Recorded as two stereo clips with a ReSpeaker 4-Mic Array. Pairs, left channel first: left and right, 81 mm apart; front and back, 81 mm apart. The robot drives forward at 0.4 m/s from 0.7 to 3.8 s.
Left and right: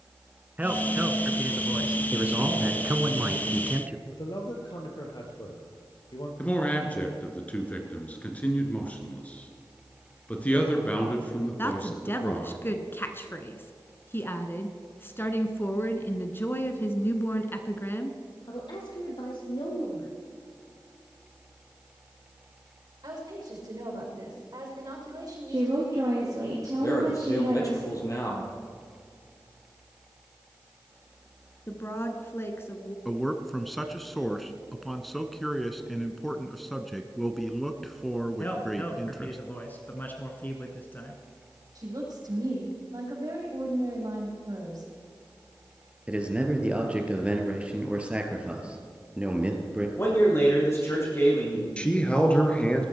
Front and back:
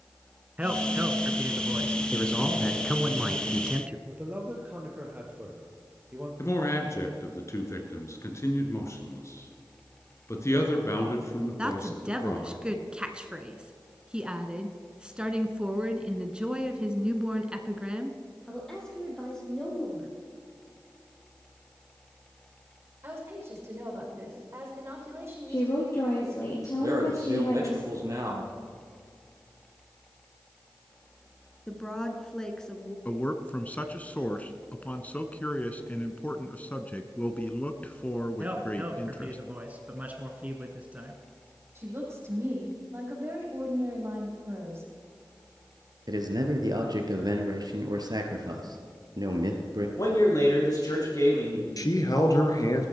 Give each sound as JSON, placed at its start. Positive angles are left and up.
{"t": 0.6, "sound": "a man speaking", "azimuth_deg": -130, "distance_m": 1.2}
{"t": 2.1, "sound": "a man speaking", "azimuth_deg": -50, "distance_m": 1.2}
{"t": 4.1, "sound": "a man speaking", "azimuth_deg": 110, "distance_m": 2.5}
{"t": 6.4, "sound": "a man speaking", "azimuth_deg": 30, "distance_m": 2.0}
{"t": 11.6, "sound": "a woman speaking", "azimuth_deg": 115, "distance_m": 1.3}
{"t": 18.5, "sound": "a woman speaking", "azimuth_deg": 85, "distance_m": 5.0}
{"t": 23.0, "sound": "a woman speaking", "azimuth_deg": -125, "distance_m": 6.5}
{"t": 25.5, "sound": "a woman speaking", "azimuth_deg": -45, "distance_m": 3.0}
{"t": 26.8, "sound": "a man speaking", "azimuth_deg": 135, "distance_m": 3.0}
{"t": 31.7, "sound": "a woman speaking", "azimuth_deg": 75, "distance_m": 1.6}
{"t": 33.0, "sound": "a man speaking", "azimuth_deg": 5, "distance_m": 1.1}
{"t": 38.4, "sound": "a man speaking", "azimuth_deg": 130, "distance_m": 1.3}
{"t": 41.8, "sound": "a woman speaking", "azimuth_deg": -125, "distance_m": 6.5}
{"t": 46.1, "sound": "a man speaking", "azimuth_deg": -160, "distance_m": 2.5}
{"t": 50.0, "sound": "a man speaking", "azimuth_deg": 35, "distance_m": 6.5}
{"t": 51.8, "sound": "a man speaking", "azimuth_deg": 20, "distance_m": 1.9}